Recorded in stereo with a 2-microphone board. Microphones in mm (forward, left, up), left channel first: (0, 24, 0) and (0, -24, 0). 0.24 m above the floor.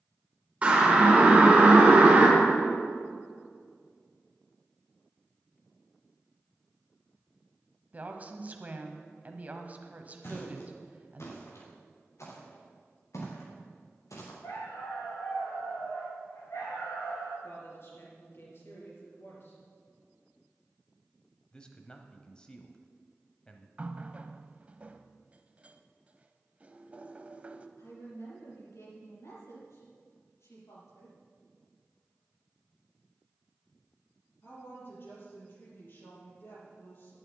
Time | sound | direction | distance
0.6 | a siren | 20° right (ahead or behind) | 4 m
7.9 | a woman speaking | 35° right (ahead or behind) | 1.3 m
10.2 | footsteps | 55° left (ahead or behind) | 5 m
14.4 | a dog barking | 90° left | 6.5 m
17.4 | a woman speaking | 55° left (ahead or behind) | 5.5 m
21.5 | a man speaking | 15° left (ahead or behind) | 1.1 m
23.8 | a running tap | 30° right (ahead or behind) | 0.7 m
27.8 | a woman speaking | 70° left (ahead or behind) | 5.5 m
34.4 | a woman speaking | 50° left (ahead or behind) | 6 m